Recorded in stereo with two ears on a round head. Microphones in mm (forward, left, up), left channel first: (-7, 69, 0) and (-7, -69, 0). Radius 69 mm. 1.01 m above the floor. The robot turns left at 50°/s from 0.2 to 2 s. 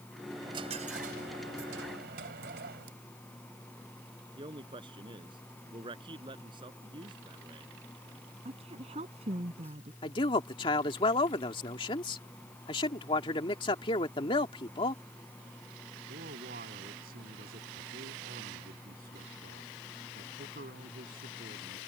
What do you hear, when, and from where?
0.3 s a dropped coin: 20° right; by 3.0 s 105° right
4.4 s a man speaking: 30° right (ahead or behind)
8.4 s a woman speaking: 40° right (ahead or behind)
10.0 s a man speaking: 30° left (ahead or behind)
16.1 s a man speaking: 60° right (ahead or behind)